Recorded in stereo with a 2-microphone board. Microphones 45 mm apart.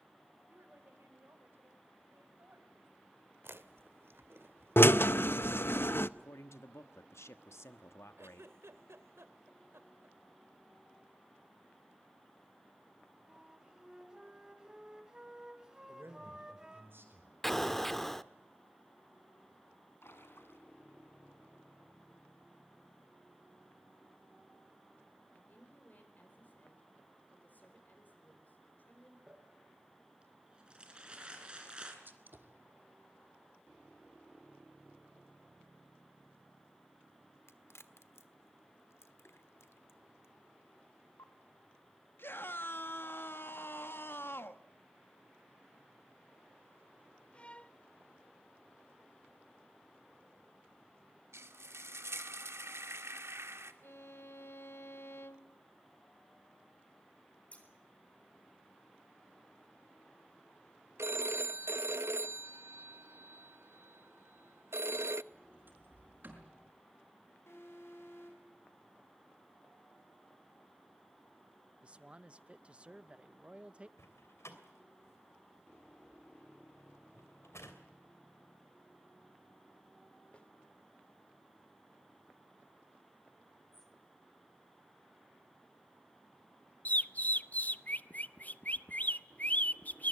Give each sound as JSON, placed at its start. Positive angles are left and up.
{"t": 0.5, "sound": "a woman speaking", "side_deg": -60, "distance_m": 3.5}
{"t": 3.4, "sound": "chewing", "side_deg": -65, "distance_m": 1.3}
{"t": 4.8, "sound": "a drill", "side_deg": 60, "distance_m": 0.6}
{"t": 6.2, "sound": "a man speaking", "side_deg": 80, "distance_m": 1.3}
{"t": 8.2, "sound": "a giggle", "side_deg": -75, "distance_m": 1.6}
{"t": 13.3, "sound": "a flute", "side_deg": -15, "distance_m": 2.0}
{"t": 15.9, "sound": "a man speaking", "side_deg": -60, "distance_m": 4.5}
{"t": 17.4, "sound": "an explosion", "side_deg": 10, "distance_m": 0.8}
{"t": 20.0, "sound": "a splash", "side_deg": 60, "distance_m": 2.5}
{"t": 25.3, "sound": "a woman speaking", "side_deg": 35, "distance_m": 4.5}
{"t": 29.3, "sound": "crumpling", "side_deg": -20, "distance_m": 4.5}
{"t": 32.0, "sound": "a gunshot", "side_deg": -55, "distance_m": 1.7}
{"t": 37.5, "sound": "a crack", "side_deg": 80, "distance_m": 1.3}
{"t": 42.2, "sound": "a scream", "side_deg": 60, "distance_m": 1.3}
{"t": 47.3, "sound": "a violin", "side_deg": 25, "distance_m": 0.9}
{"t": 51.3, "sound": "frying", "side_deg": -80, "distance_m": 1.8}
{"t": 53.8, "sound": "a violin", "side_deg": 60, "distance_m": 1.1}
{"t": 57.5, "sound": "scissors", "side_deg": 35, "distance_m": 4.0}
{"t": 61.0, "sound": "a phone ringing", "side_deg": -70, "distance_m": 0.6}
{"t": 65.3, "sound": "a sliding door", "side_deg": -50, "distance_m": 6.0}
{"t": 67.5, "sound": "an alarm", "side_deg": 65, "distance_m": 5.5}
{"t": 71.8, "sound": "a man speaking", "side_deg": -25, "distance_m": 0.6}
{"t": 74.0, "sound": "a door slam", "side_deg": 85, "distance_m": 3.0}
{"t": 80.3, "sound": "a snare drum", "side_deg": 25, "distance_m": 2.5}
{"t": 83.7, "sound": "a bird", "side_deg": 5, "distance_m": 1.7}
{"t": 86.8, "sound": "a bird", "side_deg": 40, "distance_m": 0.6}